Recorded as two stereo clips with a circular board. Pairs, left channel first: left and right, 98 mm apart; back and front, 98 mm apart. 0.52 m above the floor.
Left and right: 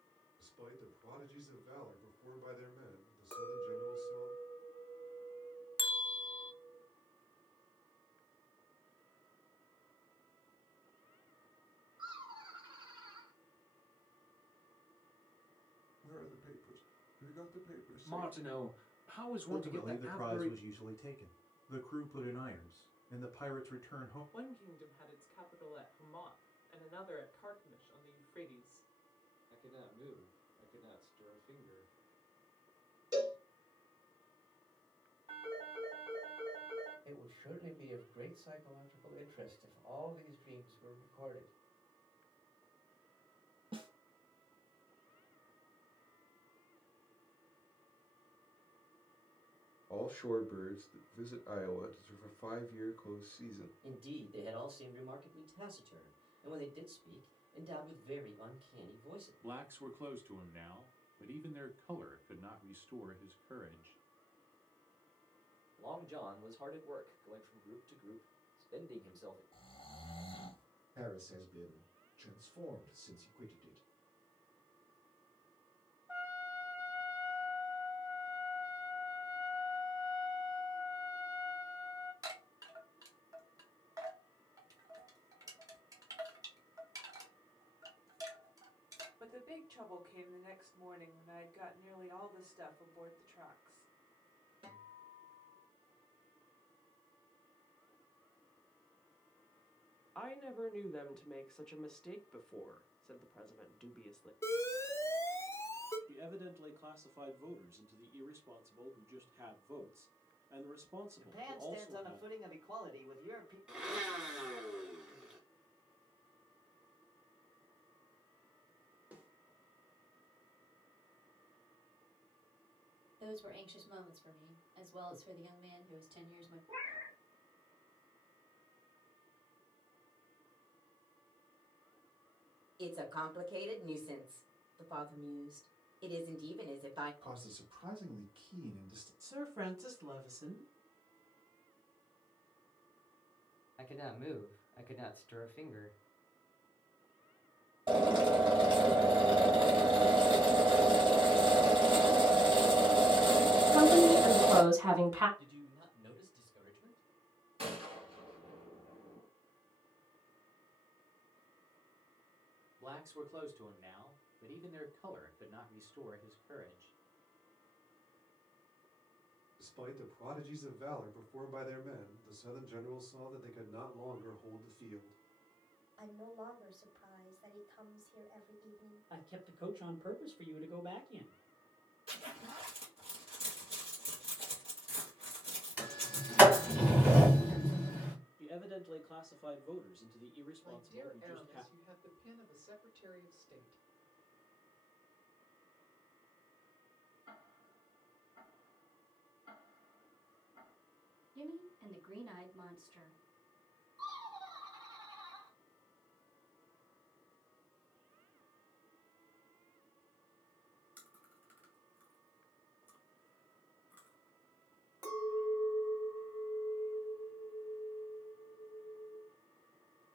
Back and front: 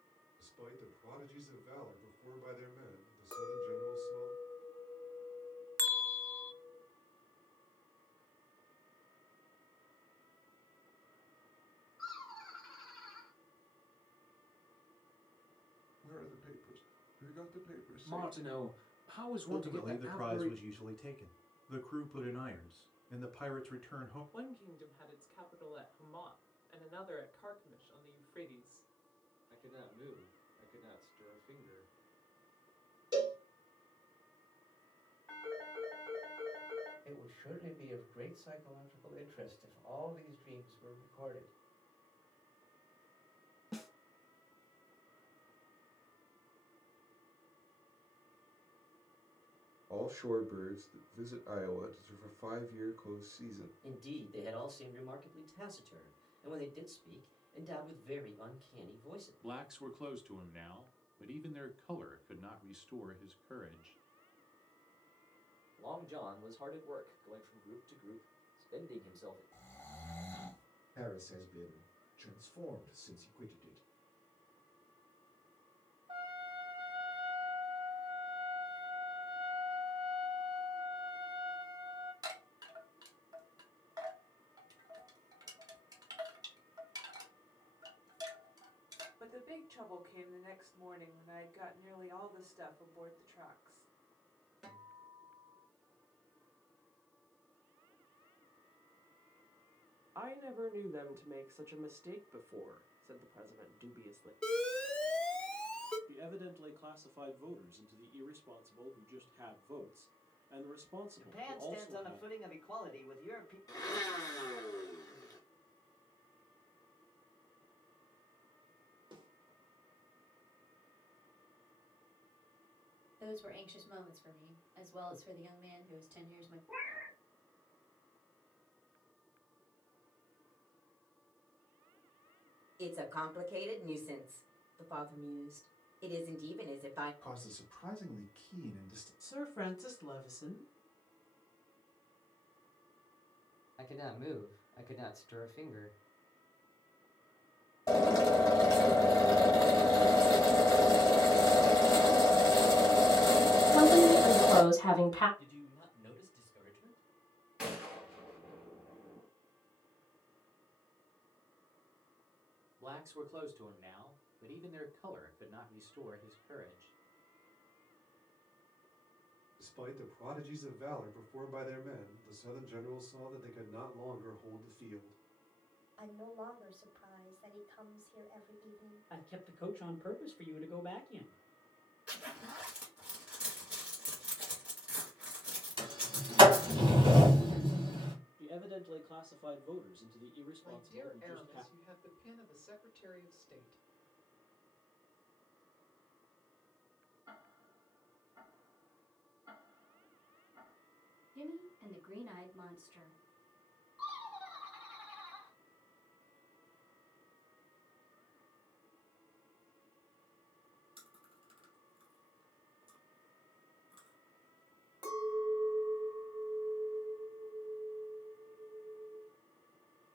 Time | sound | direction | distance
0.4 | a man speaking | 70° right | 2.5 m
3.3 | a clink | 155° left | 0.8 m
5.8 | a bell | 105° left | 0.6 m
12.0 | laughter | 85° right | 2 m
16.0 | a man speaking | 115° left | 1.0 m
18.0 | a man speaking | 20° right | 1.7 m
19.5 | a man speaking | 100° left | 1.3 m
24.3 | a woman speaking | 140° left | 1.0 m
29.5 | a man speaking | 80° right | 2.5 m
33.1 | a cowbell | 45° right | 2 m
35.3 | a phone ringing | 100° right | 2 m
37.0 | a man speaking | 80° right | 2.5 m
43.7 | a snare drum | 90° right | 0.7 m
49.9 | a man speaking | 30° left | 0.7 m
53.8 | a man speaking | 90° right | 2 m
59.4 | a man speaking | 75° right | 0.6 m
65.8 | a man speaking | 45° right | 1.8 m
69.5 | snoring | 115° left | 0.7 m
71.0 | a man speaking | 135° right | 1.4 m
76.1 | a trumpet | 15° right | 1.3 m
82.2 | a chime | 45° right | 1.0 m
89.2 | a woman speaking | 50° right | 2 m
94.6 | a guitar | 90° right | 2 m
100.2 | a woman speaking | 15° left | 0.7 m
104.4 | an alarm | 110° left | 0.5 m
106.1 | a man speaking | 50° right | 0.8 m
111.2 | a man speaking | 105° right | 1.6 m
113.7 | a blender | 165° right | 1.3 m
119.1 | a snare drum | 15° right | 1.1 m
123.2 | a woman speaking | 75° right | 2.5 m
126.7 | a cat meowing | 80° right | 2.5 m
132.8 | a woman speaking | 60° right | 1.6 m
137.2 | a man speaking | 105° right | 1.8 m
139.2 | a woman speaking | 135° right | 1.6 m
143.8 | a man speaking | 155° left | 0.9 m
147.9 | a drill | 125° right | 1.5 m
153.6 | a woman speaking | 140° right | 1.6 m
155.4 | a man speaking | 120° right | 2.0 m
157.6 | a gunshot | 80° right | 2 m
162.8 | a man speaking | 45° right | 1.1 m
169.6 | a man speaking | 80° right | 2 m
176.0 | a woman speaking | 65° right | 3 m
179.1 | a man speaking | 105° right | 1.6 m
182.1 | a zipper | 75° right | 2.5 m
185.8 | a sliding door | 15° right | 1.9 m
188.4 | a man speaking | 5° right | 1.9 m
190.6 | a woman speaking | 100° right | 2 m
197.3 | ticking | 55° right | 2 m
201.3 | a woman speaking | 70° right | 3 m
204.0 | laughter | 75° right | 1.7 m
211.0 | chewing | 20° right | 1.6 m
215.0 | a clink | 45° right | 1.4 m